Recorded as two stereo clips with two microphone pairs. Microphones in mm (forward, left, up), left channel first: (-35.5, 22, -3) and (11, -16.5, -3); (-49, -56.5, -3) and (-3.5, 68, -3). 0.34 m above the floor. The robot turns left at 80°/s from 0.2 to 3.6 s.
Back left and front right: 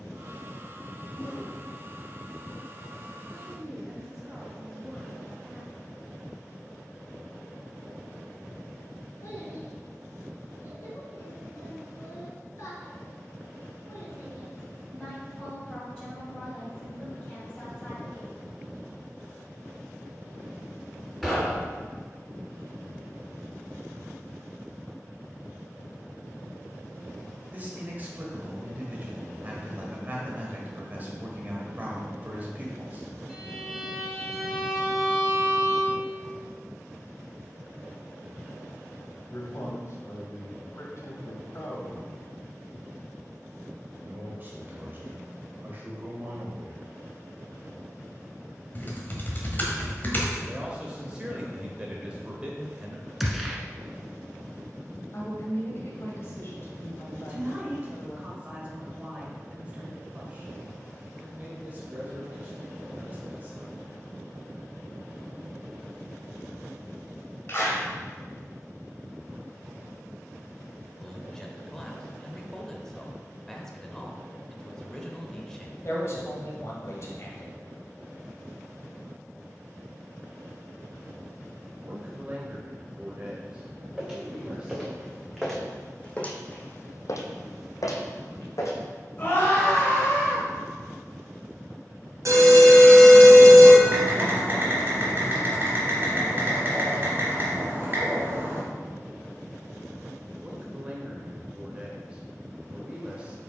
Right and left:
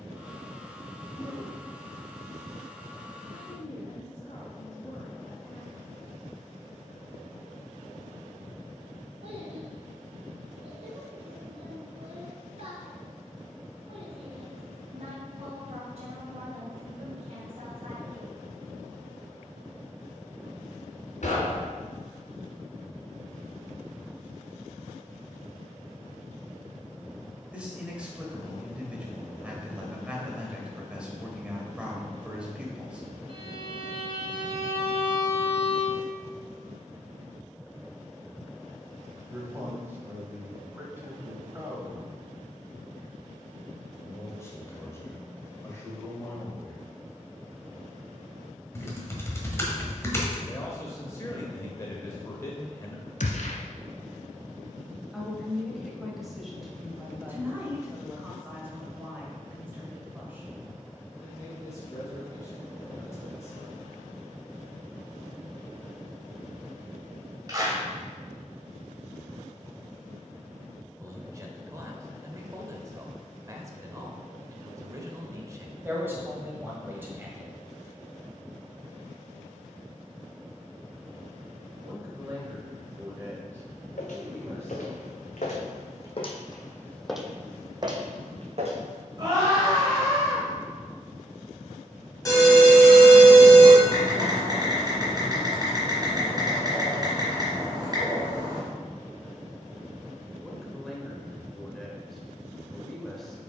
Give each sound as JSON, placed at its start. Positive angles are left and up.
{"t": 1.1, "sound": "a whoosh", "azimuth_deg": -150, "distance_m": 1.8}
{"t": 3.3, "sound": "a woman speaking", "azimuth_deg": -110, "distance_m": 2.5}
{"t": 9.2, "sound": "a child speaking", "azimuth_deg": 110, "distance_m": 2.5}
{"t": 14.9, "sound": "a woman speaking", "azimuth_deg": 65, "distance_m": 2.5}
{"t": 21.2, "sound": "knocking", "azimuth_deg": -130, "distance_m": 2.5}
{"t": 27.5, "sound": "a man speaking", "azimuth_deg": -5, "distance_m": 1.5}
{"t": 33.3, "sound": "a violin", "azimuth_deg": 45, "distance_m": 2.0}
{"t": 39.3, "sound": "a man speaking", "azimuth_deg": 140, "distance_m": 1.5}
{"t": 44.0, "sound": "a man speaking", "azimuth_deg": -60, "distance_m": 1.5}
{"t": 48.8, "sound": "typing on a keyboard", "azimuth_deg": -175, "distance_m": 1.3}
{"t": 50.5, "sound": "a man speaking", "azimuth_deg": -85, "distance_m": 0.9}
{"t": 53.2, "sound": "a gunshot", "azimuth_deg": -130, "distance_m": 0.9}
{"t": 55.1, "sound": "a woman speaking", "azimuth_deg": 160, "distance_m": 1.5}
{"t": 57.3, "sound": "a woman speaking", "azimuth_deg": 5, "distance_m": 1.7}
{"t": 61.1, "sound": "a man speaking", "azimuth_deg": -65, "distance_m": 1.6}
{"t": 67.5, "sound": "a clap", "azimuth_deg": 120, "distance_m": 1.5}
{"t": 71.0, "sound": "a man speaking", "azimuth_deg": 75, "distance_m": 0.9}
{"t": 75.8, "sound": "a man speaking", "azimuth_deg": 140, "distance_m": 1.3}
{"t": 81.8, "sound": "a man speaking", "azimuth_deg": 15, "distance_m": 1.3}
{"t": 84.0, "sound": "footsteps", "azimuth_deg": -120, "distance_m": 2.5}
{"t": 89.2, "sound": "a scream", "azimuth_deg": 110, "distance_m": 1.8}
{"t": 92.2, "sound": "an alarm", "azimuth_deg": -50, "distance_m": 1.6}
{"t": 93.8, "sound": "typing on a keyboard", "azimuth_deg": 15, "distance_m": 2.0}
{"t": 100.4, "sound": "a man speaking", "azimuth_deg": -25, "distance_m": 1.2}